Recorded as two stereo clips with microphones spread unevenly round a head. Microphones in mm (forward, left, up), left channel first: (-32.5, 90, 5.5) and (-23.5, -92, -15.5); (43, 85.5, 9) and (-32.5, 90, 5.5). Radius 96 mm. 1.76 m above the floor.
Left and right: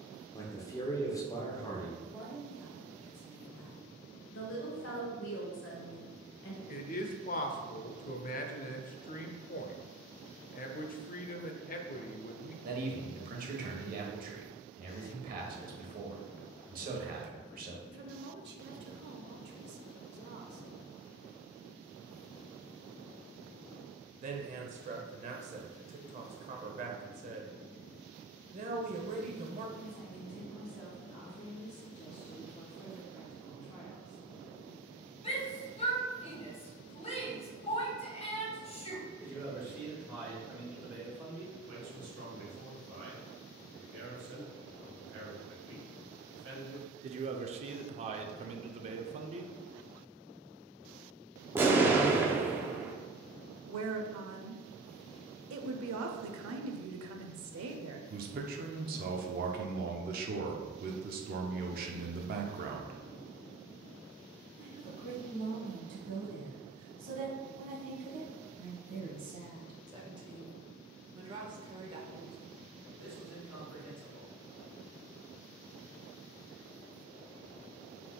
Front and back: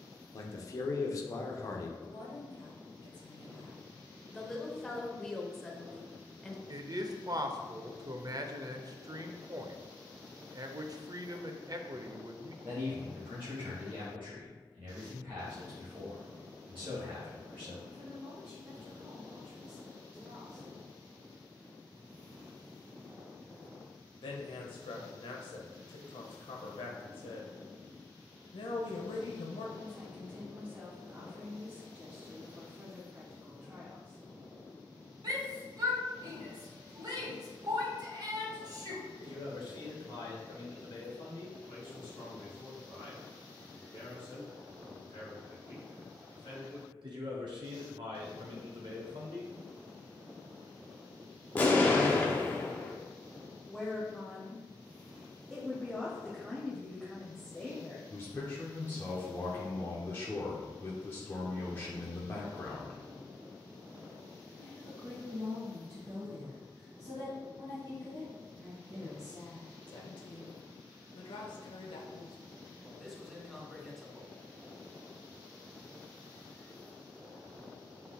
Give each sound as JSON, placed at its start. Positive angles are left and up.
{"t": 0.3, "sound": "a man speaking", "azimuth_deg": 25, "distance_m": 0.7}
{"t": 2.0, "sound": "a woman speaking", "azimuth_deg": 10, "distance_m": 1.3}
{"t": 4.3, "sound": "a woman speaking", "azimuth_deg": 80, "distance_m": 0.9}
{"t": 6.7, "sound": "a man speaking", "azimuth_deg": 135, "distance_m": 0.6}
{"t": 12.6, "sound": "a man speaking", "azimuth_deg": -130, "distance_m": 1.2}
{"t": 17.9, "sound": "a woman speaking", "azimuth_deg": -120, "distance_m": 0.9}
{"t": 24.2, "sound": "a man speaking", "azimuth_deg": -30, "distance_m": 0.8}
{"t": 29.8, "sound": "a woman speaking", "azimuth_deg": 115, "distance_m": 0.9}
{"t": 35.2, "sound": "a shout", "azimuth_deg": 150, "distance_m": 1.6}
{"t": 39.2, "sound": "a man speaking", "azimuth_deg": -5, "distance_m": 1.5}
{"t": 41.6, "sound": "a man speaking", "azimuth_deg": -50, "distance_m": 1.6}
{"t": 47.0, "sound": "a man speaking", "azimuth_deg": -145, "distance_m": 0.6}
{"t": 51.5, "sound": "an explosion", "azimuth_deg": -10, "distance_m": 0.5}
{"t": 53.7, "sound": "a woman speaking", "azimuth_deg": -90, "distance_m": 0.8}
{"t": 58.1, "sound": "a man speaking", "azimuth_deg": -60, "distance_m": 0.7}
{"t": 64.6, "sound": "a woman speaking", "azimuth_deg": -130, "distance_m": 1.7}
{"t": 69.9, "sound": "a woman speaking", "azimuth_deg": -15, "distance_m": 0.8}
{"t": 73.0, "sound": "a man speaking", "azimuth_deg": 90, "distance_m": 1.9}